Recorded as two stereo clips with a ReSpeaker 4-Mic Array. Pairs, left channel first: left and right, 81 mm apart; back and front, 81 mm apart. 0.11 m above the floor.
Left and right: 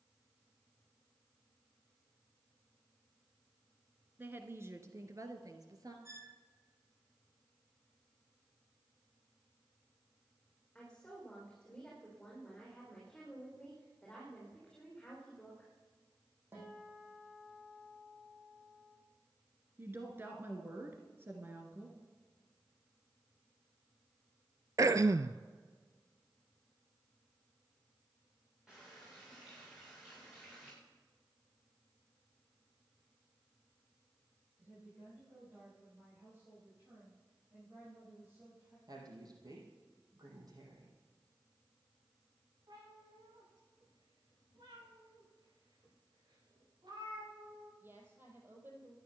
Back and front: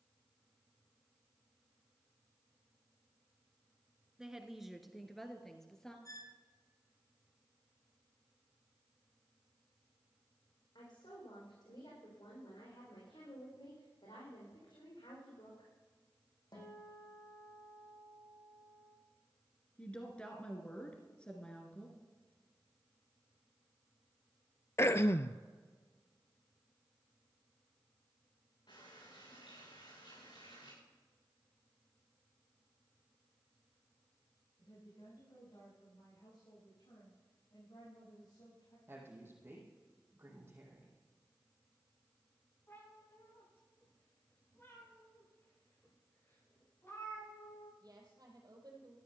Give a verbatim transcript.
They had leisure to think of other things besides. I've so longed to meet up with one when I had my camera with me that I've been picturing how he'd look. You don't doubt my word? Said my uncle. It had begun to grow dark when my household returned, and grandmother was so touched. Have to use big green Terry. Yes, I have opened the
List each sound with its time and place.
4.2 s a woman speaking: 75° right, 1.2 m; by 6.0 s 100° right, 1.7 m
6.0 s a squeak: 140° right, 1.0 m
10.8 s a woman speaking: 165° left, 5.5 m
16.5 s a guitar: 150° right, 5.5 m
19.8 s a woman speaking: 115° right, 1.9 m
24.8 s throat clearing: 130° right, 0.5 m
28.7 s a running tap: 175° right, 7 m
34.6 s a woman speaking: 150° right, 7 m
38.9 s a woman speaking: 60° right, 4.5 m
42.7 s a cat meowing: 120° right, 8 m
47.8 s a woman speaking: 30° right, 3.5 m